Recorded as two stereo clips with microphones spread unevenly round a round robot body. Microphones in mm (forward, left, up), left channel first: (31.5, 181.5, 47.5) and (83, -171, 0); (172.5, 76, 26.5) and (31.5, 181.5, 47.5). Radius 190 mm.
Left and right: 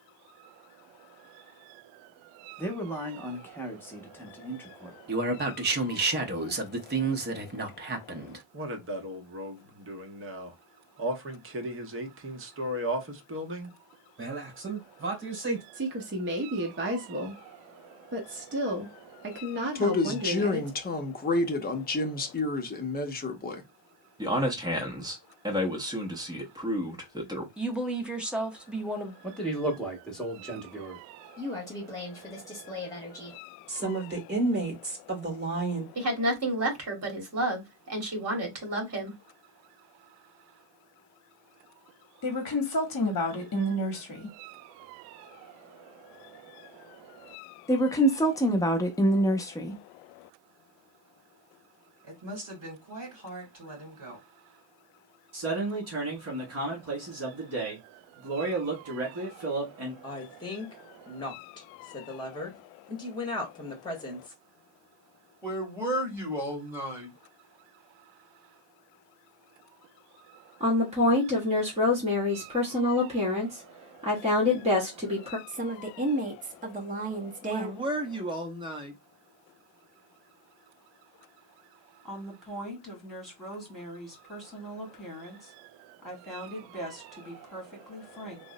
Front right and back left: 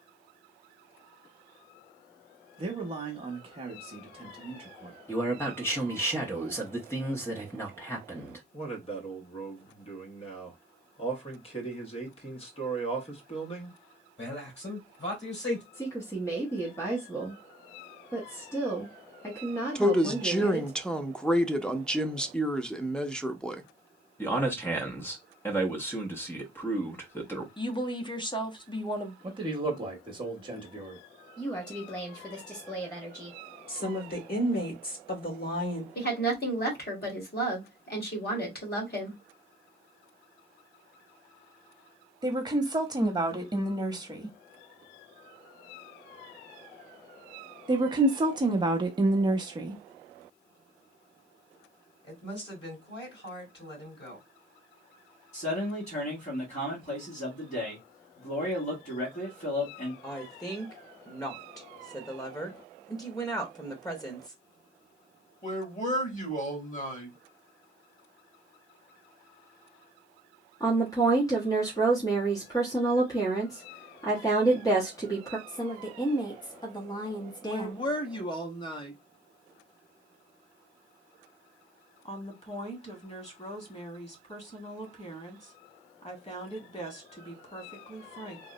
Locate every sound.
2.6 s a man speaking: 170° right, 0.6 m
5.1 s a man speaking: 95° right, 0.6 m
8.5 s a man speaking: 60° right, 0.8 m
14.2 s a man speaking: 25° right, 2.5 m
15.7 s a woman speaking: 95° right, 0.7 m
19.8 s a woman speaking: 35° left, 0.7 m
24.2 s a man speaking: 55° right, 0.8 m
27.6 s a woman speaking: 5° right, 0.7 m
29.2 s a man speaking: 165° right, 0.8 m
31.4 s a woman speaking: 10° left, 1.3 m
33.7 s a woman speaking: 25° right, 2.5 m
36.0 s a woman speaking: 45° right, 1.8 m
42.2 s a woman speaking: 75° left, 1.1 m
47.7 s a woman speaking: 175° right, 0.5 m
52.0 s a woman speaking: 40° right, 3 m
55.3 s a man speaking: 60° right, 1.7 m
60.0 s a woman speaking: 15° left, 1.0 m
65.4 s a man speaking: 5° right, 1.6 m
70.6 s a woman speaking: 55° right, 1.2 m
75.5 s a woman speaking: 55° right, 0.7 m
77.5 s a man speaking: 30° right, 0.9 m
82.0 s a woman speaking: 5° left, 1.8 m